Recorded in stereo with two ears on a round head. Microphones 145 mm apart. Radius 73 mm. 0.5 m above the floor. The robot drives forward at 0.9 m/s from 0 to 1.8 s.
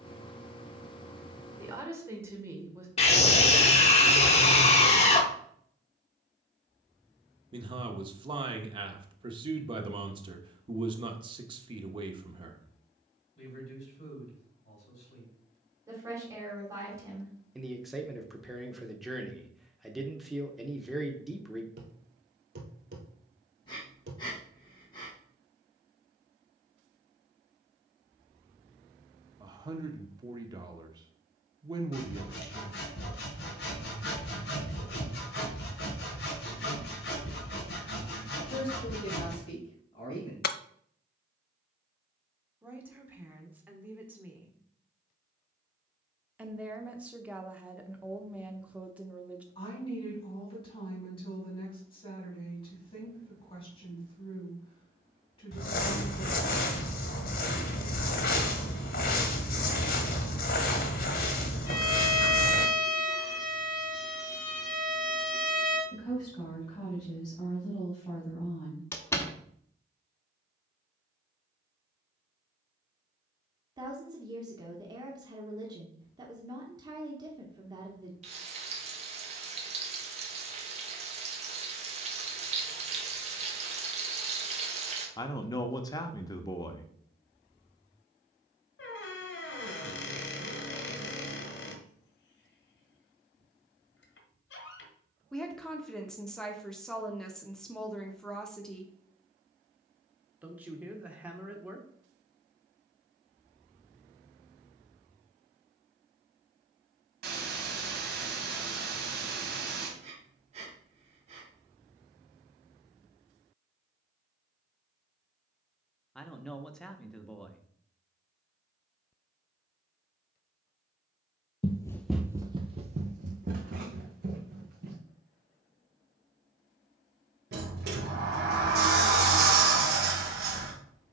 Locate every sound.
1.6 s a woman speaking: 20° right (ahead or behind), 1.6 m; by 2.9 s 15° right (ahead or behind), 1.8 m
3.0 s a scream: 40° left (ahead or behind), 1.1 m
7.5 s a man speaking: 30° right (ahead or behind), 0.9 m
13.4 s a man speaking: 45° left (ahead or behind), 4 m
15.9 s a woman speaking: 20° right (ahead or behind), 3 m
17.6 s a man speaking: centre (ahead or behind), 0.9 m
21.8 s a thud: 80° right, 1.7 m
23.6 s breathing: 30° left (ahead or behind), 3.5 m
29.4 s a man speaking: 25° right (ahead or behind), 0.7 m
31.9 s sawing: 75° left (ahead or behind), 3 m
38.4 s a man speaking: 35° left (ahead or behind), 3.5 m
40.4 s breaking glass: 60° left (ahead or behind), 0.5 m
42.6 s a woman speaking: 10° right (ahead or behind), 1.3 m
46.4 s a woman speaking: 10° right (ahead or behind), 0.9 m
49.5 s a woman speaking: 35° left (ahead or behind), 4 m
55.5 s crumpling: 60° left (ahead or behind), 1.2 m
61.7 s a violin: 25° left (ahead or behind), 3 m
65.9 s a woman speaking: 30° left (ahead or behind), 3 m
68.9 s a door slam: 15° left (ahead or behind), 0.8 m
73.8 s a woman speaking: 25° right (ahead or behind), 1.2 m
78.2 s frying: 40° right (ahead or behind), 1.6 m
85.2 s a man speaking: 25° left (ahead or behind), 0.7 m
88.8 s a squeak: 80° left, 1.6 m
95.3 s a woman speaking: 5° left (ahead or behind), 1.0 m
100.4 s a man speaking: 10° right (ahead or behind), 1.0 m
107.2 s a hiss: 65° right (ahead or behind), 2 m
110.0 s breathing: 45° right (ahead or behind), 1.7 m
116.2 s a man speaking: 5° left (ahead or behind), 0.7 m
121.6 s running footsteps: 35° left (ahead or behind), 0.6 m; by 125.0 s 65° right (ahead or behind), 2 m
127.5 s a sliding door: 70° right (ahead or behind), 1.9 m